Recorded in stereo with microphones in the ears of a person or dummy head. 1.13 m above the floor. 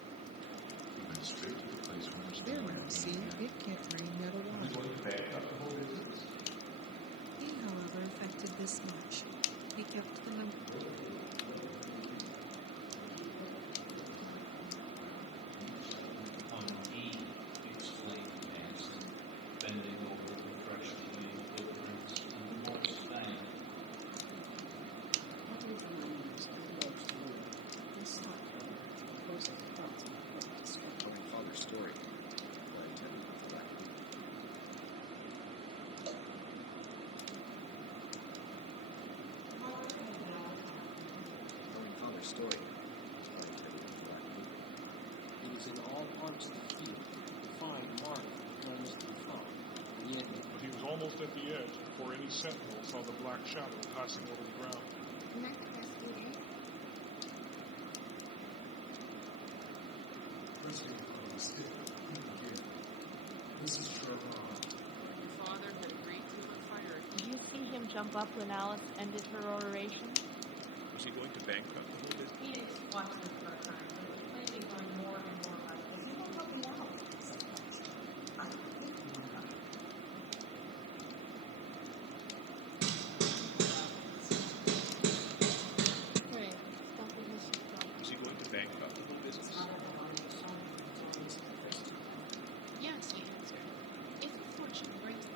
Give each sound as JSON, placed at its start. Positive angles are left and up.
{"t": 1.0, "sound": "a man speaking", "side_deg": 5, "distance_m": 5.5}
{"t": 2.4, "sound": "a woman speaking", "side_deg": -40, "distance_m": 0.8}
{"t": 4.5, "sound": "a man speaking", "side_deg": 15, "distance_m": 6.0}
{"t": 7.4, "sound": "a woman speaking", "side_deg": -65, "distance_m": 1.1}
{"t": 10.6, "sound": "a man speaking", "side_deg": 55, "distance_m": 7.0}
{"t": 16.5, "sound": "a man speaking", "side_deg": -35, "distance_m": 7.0}
{"t": 22.7, "sound": "breathing", "side_deg": -55, "distance_m": 1.9}
{"t": 25.5, "sound": "a woman speaking", "side_deg": -40, "distance_m": 2.5}
{"t": 31.0, "sound": "a man speaking", "side_deg": 55, "distance_m": 0.9}
{"t": 36.1, "sound": "a cowbell", "side_deg": -25, "distance_m": 0.7}
{"t": 39.6, "sound": "a woman speaking", "side_deg": -30, "distance_m": 10.0}
{"t": 41.7, "sound": "a man speaking", "side_deg": 65, "distance_m": 1.3}
{"t": 45.4, "sound": "a man speaking", "side_deg": 25, "distance_m": 2.5}
{"t": 50.5, "sound": "a man speaking", "side_deg": 0, "distance_m": 1.5}
{"t": 55.3, "sound": "a woman speaking", "side_deg": 45, "distance_m": 1.6}
{"t": 60.6, "sound": "a man speaking", "side_deg": 80, "distance_m": 6.5}
{"t": 65.2, "sound": "a woman speaking", "side_deg": -55, "distance_m": 0.8}
{"t": 67.1, "sound": "a woman speaking", "side_deg": -5, "distance_m": 0.7}
{"t": 70.9, "sound": "a man speaking", "side_deg": -50, "distance_m": 0.7}
{"t": 72.4, "sound": "a woman speaking", "side_deg": 0, "distance_m": 7.0}
{"t": 75.9, "sound": "a woman speaking", "side_deg": 15, "distance_m": 5.5}
{"t": 82.8, "sound": "hammering", "side_deg": -60, "distance_m": 1.1}
{"t": 86.3, "sound": "a woman speaking", "side_deg": -30, "distance_m": 1.6}
{"t": 88.0, "sound": "a man speaking", "side_deg": 55, "distance_m": 2.0}
{"t": 89.4, "sound": "a man speaking", "side_deg": 80, "distance_m": 4.0}
{"t": 92.8, "sound": "a woman speaking", "side_deg": -65, "distance_m": 2.0}